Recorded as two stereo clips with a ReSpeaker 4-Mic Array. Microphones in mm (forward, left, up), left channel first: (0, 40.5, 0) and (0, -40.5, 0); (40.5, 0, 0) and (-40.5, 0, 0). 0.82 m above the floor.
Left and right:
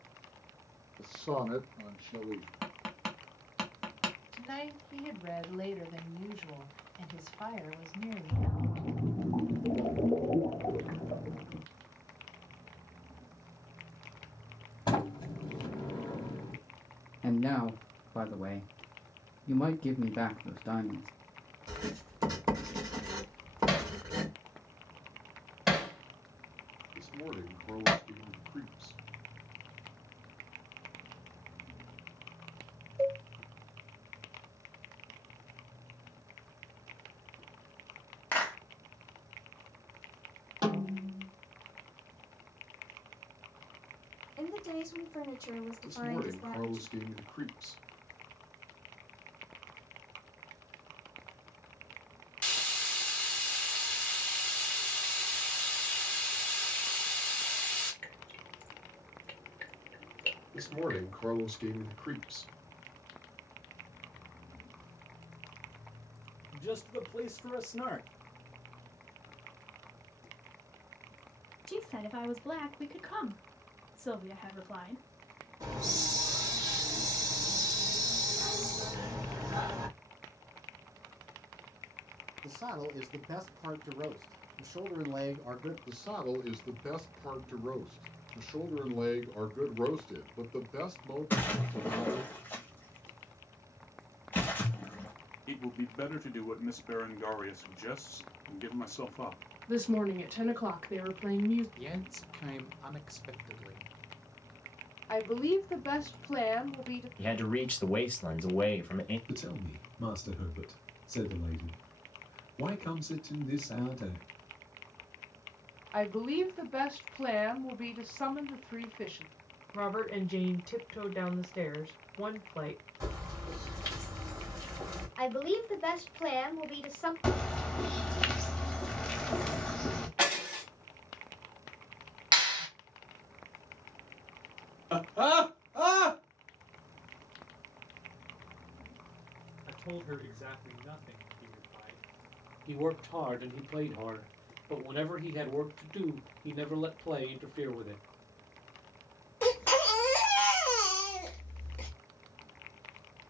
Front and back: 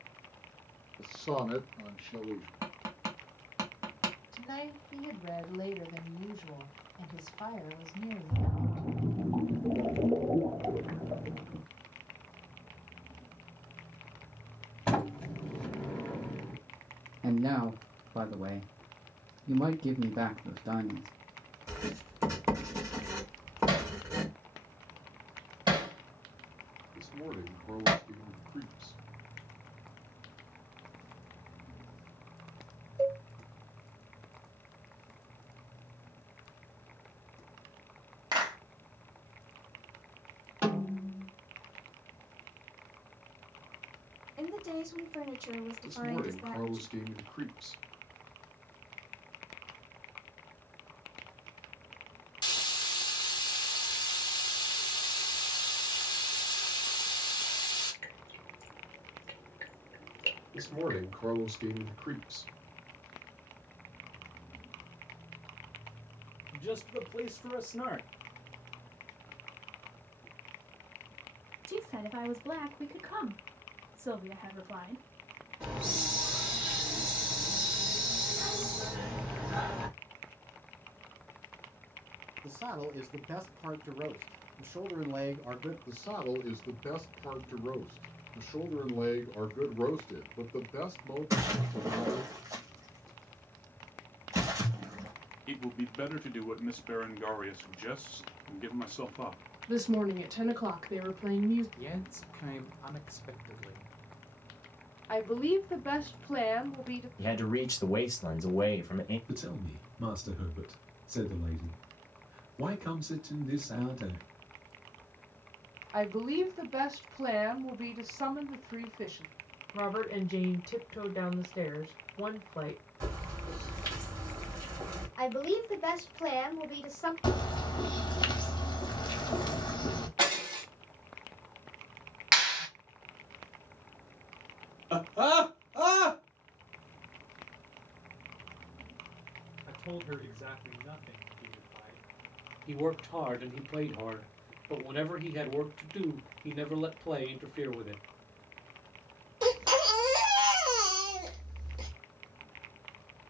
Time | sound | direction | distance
1.0 | a man speaking | 55° left | 0.5 m
2.6 | tapping | straight behind | 0.8 m
4.3 | a woman speaking | 15° left | 0.7 m
8.3 | a splash | 115° left | 1.1 m
14.9 | a sliding door | 75° left | 0.8 m
17.2 | a man speaking | 165° left | 0.6 m
21.7 | writing | 130° right | 1.4 m
23.7 | hammering | 175° right | 1.5 m
26.9 | a man speaking | 170° right | 1.7 m
33.0 | a cowbell | 160° right | 1.3 m
38.3 | a clap | 160° left | 1.1 m
40.6 | a snare drum | 115° right | 1.4 m
44.4 | a woman speaking | 120° left | 1.3 m
45.9 | a man speaking | 85° left | 1.1 m
52.4 | frying | 15° left | 0.7 m
58.0 | dripping | 35° left | 0.7 m
60.5 | a man speaking | 170° left | 1.4 m
66.5 | a man speaking | 55° left | 0.5 m
71.7 | a woman speaking | 170° left | 0.8 m
75.6 | a hiss | 105° right | 1.4 m
82.4 | a man speaking | 125° right | 0.6 m
85.9 | a man speaking | 10° right | 1.1 m
91.3 | a splash | 150° left | 0.8 m
95.5 | a man speaking | 65° left | 0.5 m
99.7 | a woman speaking | 150° right | 1.1 m
101.8 | a man speaking | 5° left | 0.6 m
105.1 | a woman speaking | 60° left | 0.6 m
107.2 | a man speaking | 25° left | 0.8 m
109.3 | a man speaking | 115° left | 1.6 m
115.9 | a woman speaking | 155° right | 0.8 m
119.7 | a woman speaking | 45° left | 0.7 m
123.0 | a bird | 135° right | 1.7 m
125.2 | a woman speaking | 25° left | 0.8 m
127.2 | a bird | 10° left | 0.6 m
130.2 | breaking glass | 165° right | 1.8 m
132.3 | a clap | 100° right | 0.9 m
134.9 | a scream | 160° right | 1.6 m
139.7 | a man speaking | 130° right | 1.3 m
142.7 | a man speaking | 100° right | 1.7 m
149.4 | a baby crying | 155° left | 0.9 m